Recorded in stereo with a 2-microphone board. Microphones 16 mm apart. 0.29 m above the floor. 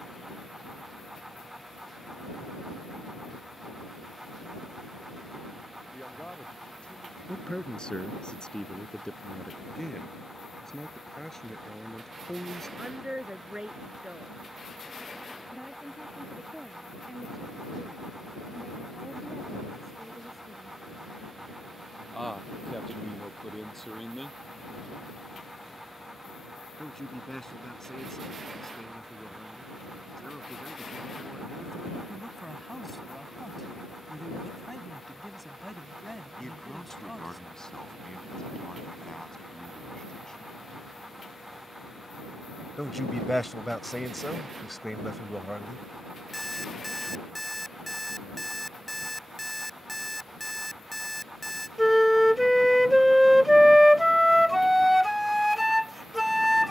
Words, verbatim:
"Beg pardon, sir," said Stephen with a diplomatic air. "It's not the passionate element, only under the great dome. But I've been talking to the coin and the chief too, and they have all the evidence for the scheme." "Ah," Captain Nemo put in serenely. "Don't you be bashful about saying something, Stanley, for your own. I don't think I could give you more than that. We look for a house or a hut where they would be kind enough to give us a bite of bread." He approached regarding himself and his blunt, fast, vegetation. "Don't you be bashful about saying so," exclaimed Leffingwell heartily.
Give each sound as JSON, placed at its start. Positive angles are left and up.
{"t": 5.9, "sound": "a man speaking", "side_deg": 85}
{"t": 7.3, "sound": "a man speaking", "side_deg": 65}
{"t": 9.7, "sound": "a man speaking", "side_deg": 30}
{"t": 12.8, "sound": "a woman speaking", "side_deg": -75}
{"t": 15.5, "sound": "a woman speaking", "side_deg": 5}
{"t": 22.1, "sound": "a man speaking", "side_deg": 10}
{"t": 26.8, "sound": "a man speaking", "side_deg": 30}
{"t": 32.1, "sound": "a man speaking", "side_deg": -5}
{"t": 36.4, "sound": "a man speaking", "side_deg": 40}
{"t": 42.8, "sound": "a man speaking", "side_deg": 0}
{"t": 46.3, "sound": "an alarm clock", "side_deg": -5}
{"t": 51.8, "sound": "a flute", "side_deg": -5}